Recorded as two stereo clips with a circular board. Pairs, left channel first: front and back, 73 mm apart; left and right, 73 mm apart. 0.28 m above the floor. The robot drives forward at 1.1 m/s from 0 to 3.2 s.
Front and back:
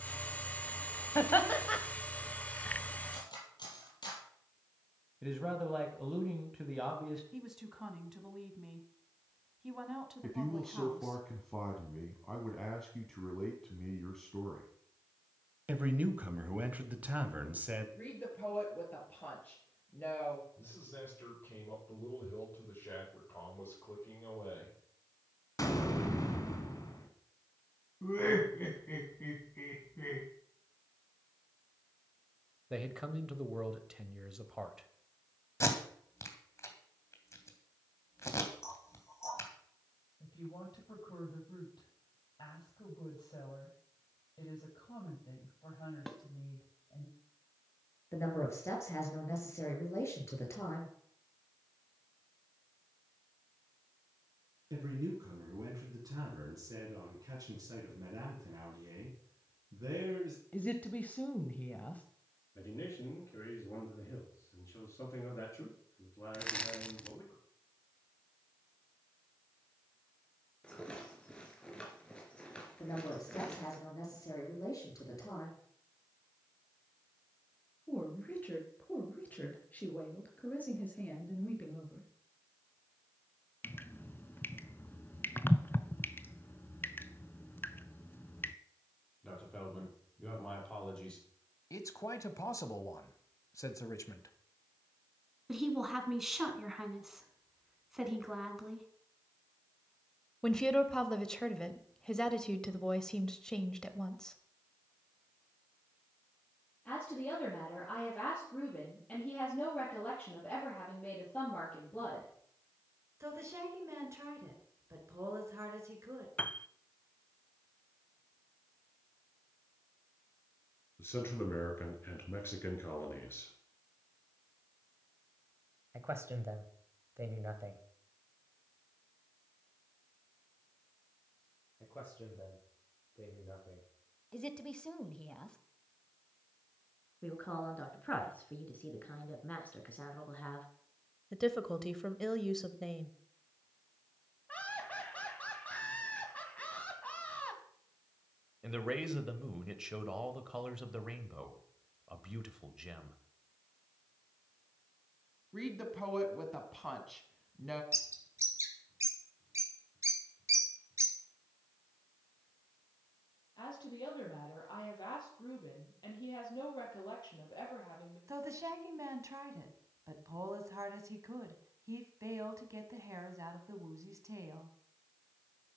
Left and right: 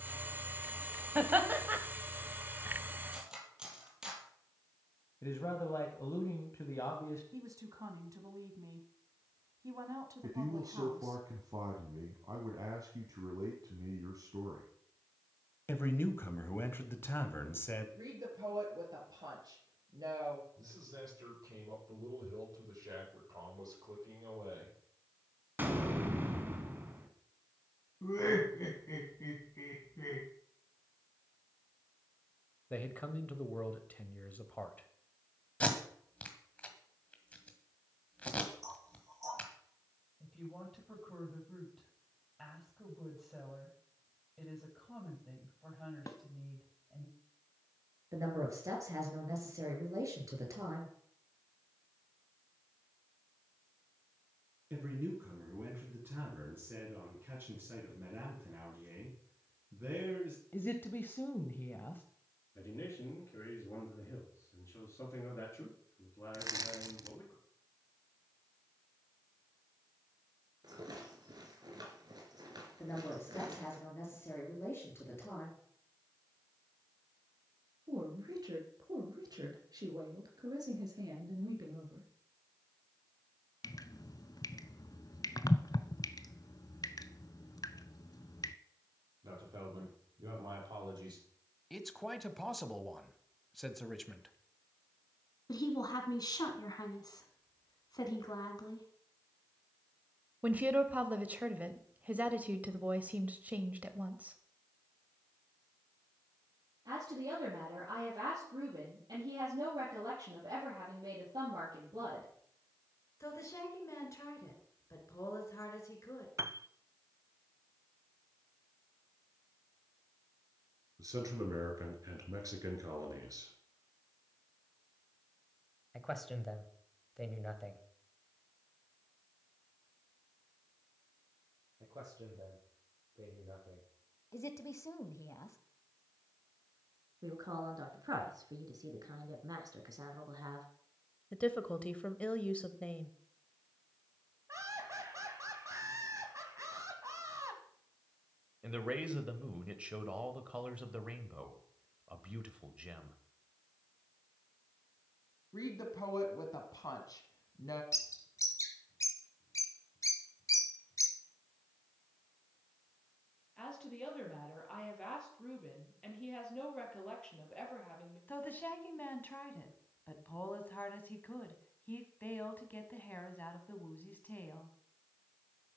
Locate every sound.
1.1 s laughter: 35° right, 1.7 m; by 1.8 s 70° right, 1.4 m
3.1 s cutlery clinking: 10° right, 4.5 m
5.2 s a man speaking: 95° left, 1.6 m
7.3 s a woman speaking: 100° right, 1.9 m
10.2 s a man speaking: 85° right, 1.9 m
15.7 s a man speaking: 125° left, 1.5 m
18.0 s a woman speaking: 65° right, 7 m
20.6 s a man speaking: 60° right, 9.5 m
25.6 s an explosion: 30° right, 1.9 m
28.0 s laughter: 55° left, 2.5 m
32.7 s a man speaking: 110° left, 1.3 m
35.6 s tape being pulled: 25° left, 2 m
38.6 s knocking: 50° right, 4.5 m
40.2 s a woman speaking: straight ahead, 9.5 m
46.1 s dishes clattering: 85° left, 1.2 m
48.1 s a woman speaking: 50° right, 4.5 m
54.7 s a man speaking: 150° right, 4.5 m
60.5 s a woman speaking: 55° left, 1.1 m
62.5 s a man speaking: 40° left, 5 m
66.3 s crushing: 75° right, 0.6 m
70.6 s a rattle: 75° right, 3 m
72.8 s a woman speaking: 35° left, 5 m
77.9 s a woman speaking: 65° right, 4 m
83.6 s dripping: 60° left, 0.7 m
89.2 s a man speaking: 75° right, 6.5 m
91.7 s a man speaking: straight ahead, 1.3 m
95.5 s a woman speaking: 95° left, 2.5 m
100.4 s a woman speaking: 70° right, 1.1 m
106.8 s a woman speaking: 70° right, 7 m
113.2 s a woman speaking: 130° left, 4 m
116.4 s a piano: 65° right, 0.6 m
121.0 s a man speaking: 55° right, 3.5 m
125.9 s a man speaking: 175° left, 1.6 m
131.8 s a man speaking: 60° right, 6.5 m
134.3 s a woman speaking: 75° left, 1.4 m
137.2 s a woman speaking: 65° right, 2.5 m
141.3 s a woman speaking: 75° left, 0.9 m
144.5 s laughter: 65° right, 2.5 m
148.6 s a man speaking: 115° right, 1.2 m
155.5 s a woman speaking: 90° left, 1.8 m
157.9 s a bird: 130° left, 1.7 m
163.6 s a woman speaking: 10° left, 5 m
168.3 s a woman speaking: 150° left, 2.0 m